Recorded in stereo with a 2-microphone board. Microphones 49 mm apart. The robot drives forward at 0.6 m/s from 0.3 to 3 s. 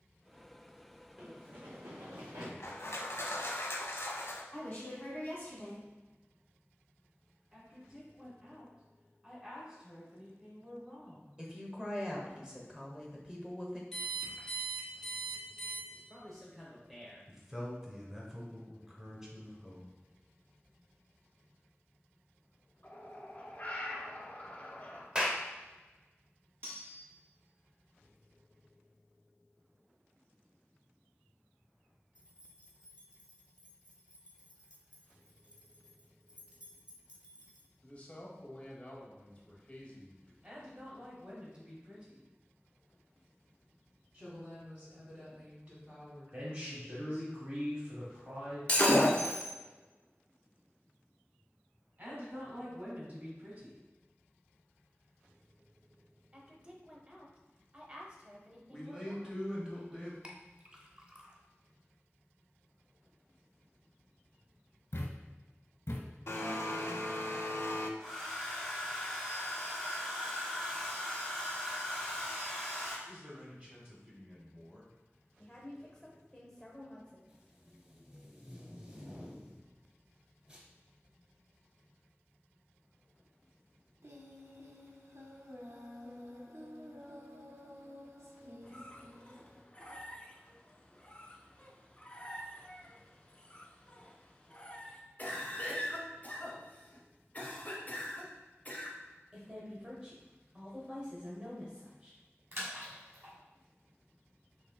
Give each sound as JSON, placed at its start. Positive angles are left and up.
{"t": 1.2, "sound": "running footsteps", "side_deg": -15, "distance_m": 1.3}
{"t": 2.6, "sound": "crushing", "side_deg": 75, "distance_m": 0.7}
{"t": 4.5, "sound": "a woman speaking", "side_deg": 30, "distance_m": 1.8}
{"t": 7.5, "sound": "a woman speaking", "side_deg": -20, "distance_m": 1.5}
{"t": 11.4, "sound": "a woman speaking", "side_deg": -20, "distance_m": 1.0}
{"t": 13.9, "sound": "an alarm clock", "side_deg": 5, "distance_m": 1.6}
{"t": 15.9, "sound": "a man speaking", "side_deg": -5, "distance_m": 0.9}
{"t": 17.3, "sound": "a man speaking", "side_deg": -15, "distance_m": 1.2}
{"t": 22.8, "sound": "a bird", "side_deg": 30, "distance_m": 1.0}
{"t": 25.1, "sound": "a clap", "side_deg": -20, "distance_m": 0.7}
{"t": 26.6, "sound": "cutlery clinking", "side_deg": -50, "distance_m": 1.5}
{"t": 32.1, "sound": "keys jangling", "side_deg": -25, "distance_m": 1.0}
{"t": 37.8, "sound": "a man speaking", "side_deg": 25, "distance_m": 1.1}
{"t": 40.4, "sound": "a woman speaking", "side_deg": -30, "distance_m": 1.7}
{"t": 44.1, "sound": "a woman speaking", "side_deg": -40, "distance_m": 2.0}
{"t": 46.3, "sound": "a man speaking", "side_deg": -40, "distance_m": 1.4}
{"t": 48.7, "sound": "breaking glass", "side_deg": 25, "distance_m": 1.2}
{"t": 52.0, "sound": "a woman speaking", "side_deg": -50, "distance_m": 2.0}
{"t": 56.3, "sound": "a woman speaking", "side_deg": -30, "distance_m": 0.9}
{"t": 58.7, "sound": "a man speaking", "side_deg": -15, "distance_m": 1.6}
{"t": 60.2, "sound": "a clink", "side_deg": -25, "distance_m": 0.6}
{"t": 64.9, "sound": "a thud", "side_deg": 60, "distance_m": 0.6}
{"t": 66.3, "sound": "a blender", "side_deg": 75, "distance_m": 0.5}
{"t": 68.0, "sound": "a hair dryer", "side_deg": -5, "distance_m": 1.4}
{"t": 73.1, "sound": "a man speaking", "side_deg": -30, "distance_m": 1.4}
{"t": 75.4, "sound": "a woman speaking", "side_deg": 10, "distance_m": 0.9}
{"t": 77.3, "sound": "tape being pulled", "side_deg": -25, "distance_m": 0.9}
{"t": 84.0, "sound": "singing", "side_deg": -75, "distance_m": 0.5}
{"t": 88.6, "sound": "a squeak", "side_deg": 25, "distance_m": 0.6}
{"t": 95.2, "sound": "a cough", "side_deg": 35, "distance_m": 1.2}
{"t": 99.3, "sound": "a woman speaking", "side_deg": -30, "distance_m": 1.3}
{"t": 102.5, "sound": "a splash", "side_deg": -60, "distance_m": 1.9}